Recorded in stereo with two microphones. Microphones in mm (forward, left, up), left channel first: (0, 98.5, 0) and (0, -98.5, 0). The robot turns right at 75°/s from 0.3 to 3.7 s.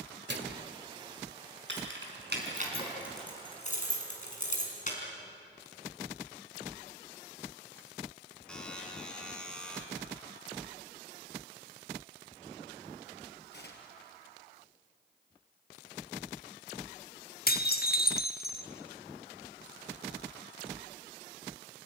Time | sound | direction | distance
0.3 | a microwave | 60° right (ahead or behind) | 2 m
1.7 | keys jangling | 70° right (ahead or behind) | 4.5 m
8.5 | a buzzer | 5° left (ahead or behind) | 3 m
13.5 | tearing paper | 60° left (ahead or behind) | 4 m
17.5 | dishes clattering | 50° left (ahead or behind) | 0.9 m